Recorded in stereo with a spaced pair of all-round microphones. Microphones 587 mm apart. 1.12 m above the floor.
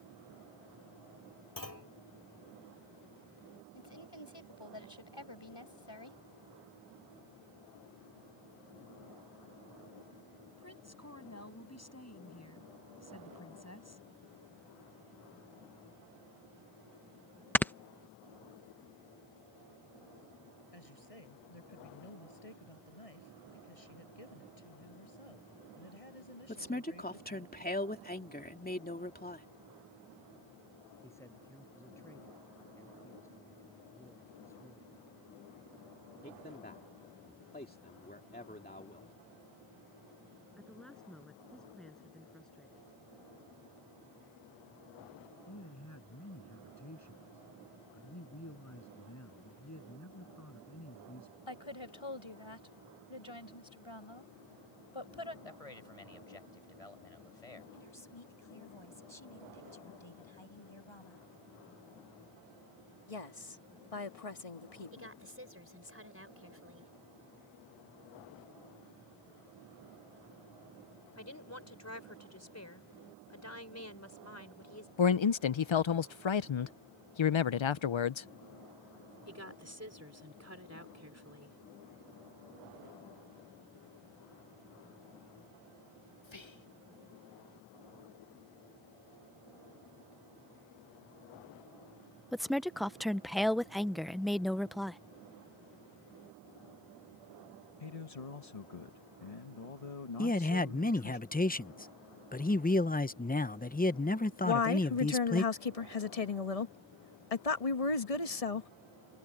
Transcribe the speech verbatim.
It's inconceivable that it should ever be necessary. Prince Coronel will be staying here, said the princess. As you say, there could be no mistake about the knife, because she had given it to him herself, and it had his initials. But Smerdyakov turned pale with anger and made no reply. He said, "Count the traitor," and appealed to me in a glorious word. Take them back. Place them wherever thou wilt. At the last moment, his plans had been frustrated. He had had many habitations, but he realized now that he had never thought of any of these. I could have told you that, rejoined Mister Bramwell. But put on separated from any objective development of affair. With her sweet, clear voice, she made a picture of David hiding near Rama. Yes, by oppressing the people. He got the scissors and cut it out carefully. I didn't want to drive her to despair. A dying man must mind what he is. For an instant, he felt almost frightened. He remembered it afterwards. He got the scissors and cut it out carefully. But Smerdyakov turned pale with anger and made no reply. Potatoes are also good. He had had many habitations, but he realized now that he had never thought Why? of any of Why? these places. Returned the housekeeper, hesitating a little. I thought we were as good as so.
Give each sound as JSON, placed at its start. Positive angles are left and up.
{"t": 1.6, "sound": "a clunk", "side_deg": 30}
{"t": 3.7, "sound": "a woman speaking", "side_deg": 45}
{"t": 10.6, "sound": "a woman speaking", "side_deg": 25}
{"t": 17.6, "sound": "snoring", "side_deg": 5}
{"t": 20.7, "sound": "a woman speaking", "side_deg": 70}
{"t": 26.5, "sound": "a woman speaking", "side_deg": 15}
{"t": 31.0, "sound": "a man speaking", "side_deg": 5}
{"t": 36.2, "sound": "a man speaking", "side_deg": 15}
{"t": 40.6, "sound": "a woman speaking", "side_deg": 0}
{"t": 45.5, "sound": "a man speaking", "side_deg": 25}
{"t": 51.5, "sound": "a woman speaking", "side_deg": 50}
{"t": 55.5, "sound": "a man speaking", "side_deg": 80}
{"t": 57.7, "sound": "a woman speaking", "side_deg": 50}
{"t": 63.1, "sound": "a woman speaking", "side_deg": 70}
{"t": 64.9, "sound": "a woman speaking", "side_deg": -20}
{"t": 71.2, "sound": "a woman speaking", "side_deg": 25}
{"t": 75.0, "sound": "a man speaking", "side_deg": 55}
{"t": 79.3, "sound": "a woman speaking", "side_deg": -25}
{"t": 86.2, "sound": "whispering", "side_deg": 50}
{"t": 92.3, "sound": "a woman speaking", "side_deg": 0}
{"t": 97.8, "sound": "a man speaking", "side_deg": 80}
{"t": 100.2, "sound": "a man speaking", "side_deg": 15}
{"t": 104.4, "sound": "a woman speaking", "side_deg": 75}